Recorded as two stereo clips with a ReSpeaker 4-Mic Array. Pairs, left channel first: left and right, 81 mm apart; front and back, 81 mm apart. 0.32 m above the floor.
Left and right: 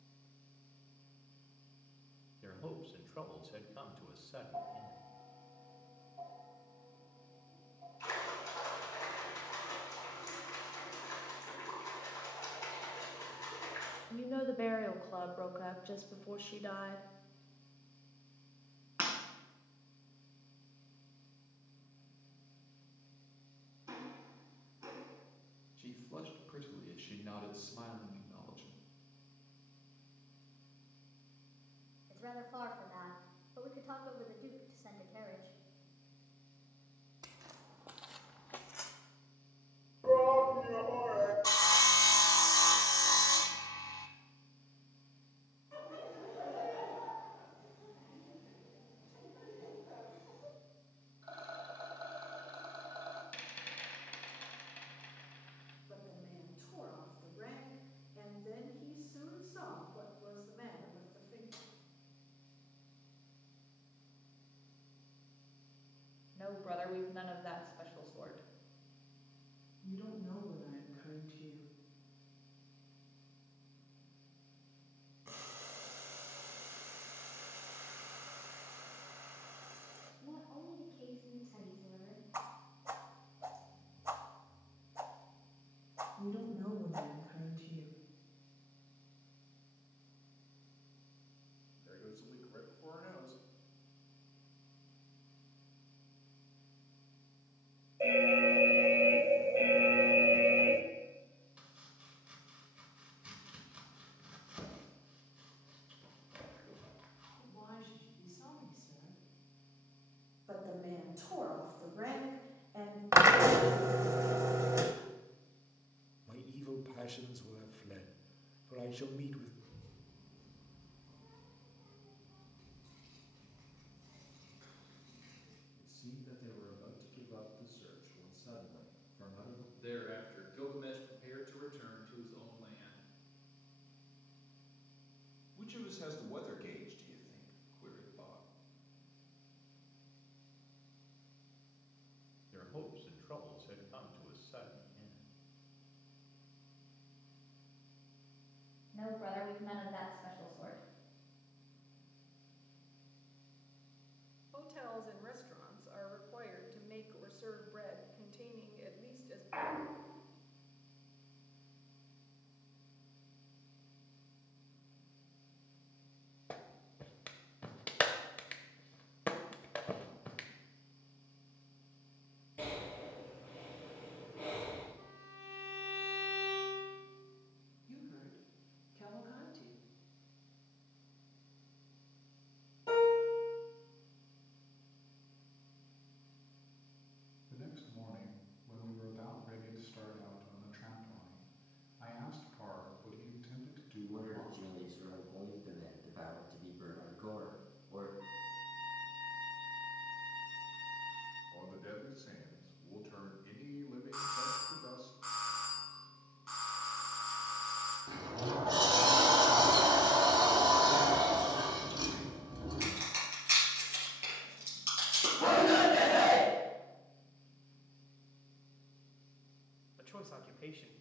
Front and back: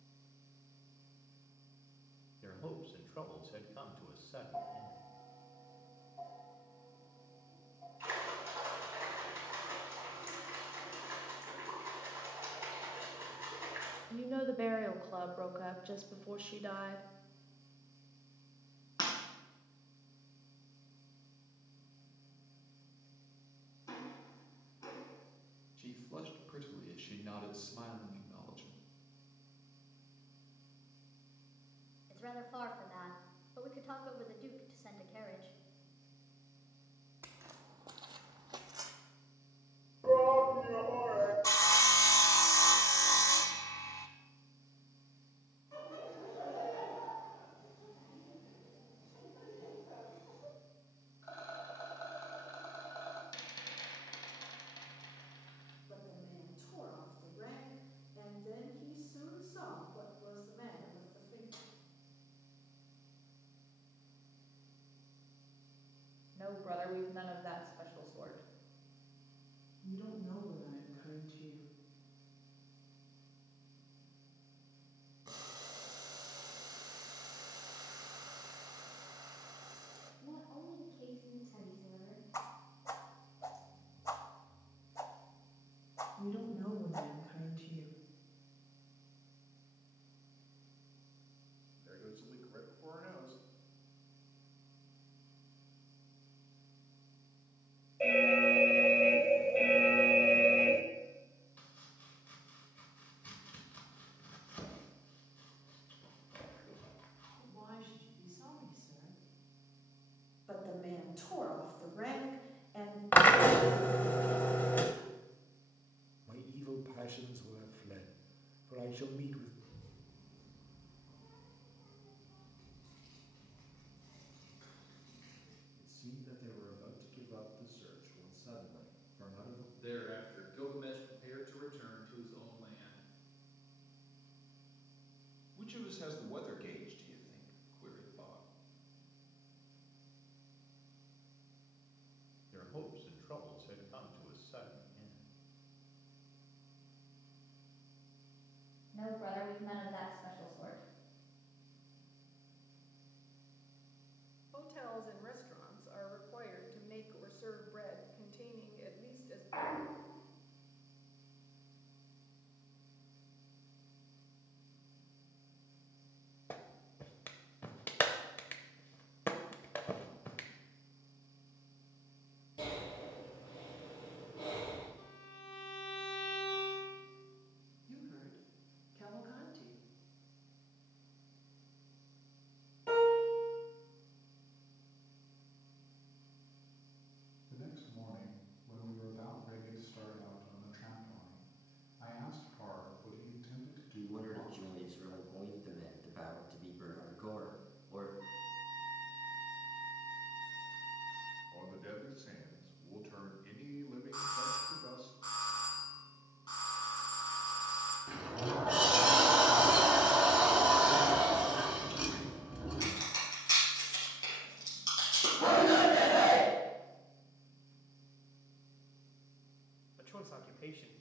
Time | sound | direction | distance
2.4 | a man speaking | 10° left | 1.1 m
4.5 | a bell | 65° right | 4 m
8.0 | a splash | 125° left | 1.9 m
14.1 | a woman speaking | 125° left | 0.9 m
19.0 | breaking glass | 25° right | 2 m
23.9 | ticking | 45° right | 0.9 m
25.8 | a man speaking | 60° left | 1.5 m
32.1 | a woman speaking | 80° right | 1.4 m
37.2 | footsteps | 115° right | 0.9 m
40.0 | a shout | 150° right | 0.9 m
41.4 | sawing | 50° left | 0.6 m
45.7 | laughter | 35° left | 2.5 m
51.2 | a rattle | 55° right | 1.7 m
53.3 | a rattle | 20° left | 0.9 m
55.9 | a woman speaking | 20° left | 4.5 m
61.5 | a snare drum | 5° right | 4.5 m
66.3 | a woman speaking | 160° left | 1.5 m
69.8 | a woman speaking | 30° left | 3 m
75.2 | boiling | 145° right | 0.9 m
80.2 | a woman speaking | 10° left | 1.7 m
82.3 | a whoosh | 40° right | 0.5 m
86.2 | a woman speaking | 65° right | 1.6 m
91.8 | a man speaking | 115° left | 1.5 m
98.0 | an alarm | 80° right | 0.7 m
101.6 | chopping | 35° right | 1.3 m
107.4 | a woman speaking | 115° left | 2.5 m
110.5 | a woman speaking | 85° right | 1.9 m
113.1 | a drill | 60° right | 0.7 m
116.3 | a man speaking | straight behind | 0.9 m
119.6 | a child speaking | 50° right | 1.6 m
125.8 | a man speaking | 130° left | 3 m
129.7 | a man speaking | 55° left | 3.5 m
135.6 | a man speaking | 70° left | 1.8 m
142.5 | a man speaking | 40° left | 1.3 m
148.9 | a woman speaking | 30° left | 1.5 m
154.5 | a woman speaking | 30° right | 1.0 m
159.5 | a clunk | 20° right | 0.8 m
166.5 | a clap | 35° left | 0.7 m
172.6 | breathing | 20° left | 3 m
175.0 | a violin | 35° right | 3 m
177.9 | a woman speaking | 70° left | 3.5 m
182.9 | a piano | 70° left | 4 m
187.5 | a man speaking | 10° left | 2 m
194.0 | a man speaking | 95° right | 2.5 m
198.2 | a trumpet | 20° right | 3.5 m
201.5 | a man speaking | 105° left | 1.9 m
204.1 | a doorbell | 5° left | 3.5 m
208.1 | a sliding door | 105° right | 1.0 m
212.8 | a crack | 30° right | 3.5 m
215.4 | a shout | 50° left | 4.5 m
220.0 | a man speaking | 30° left | 1.1 m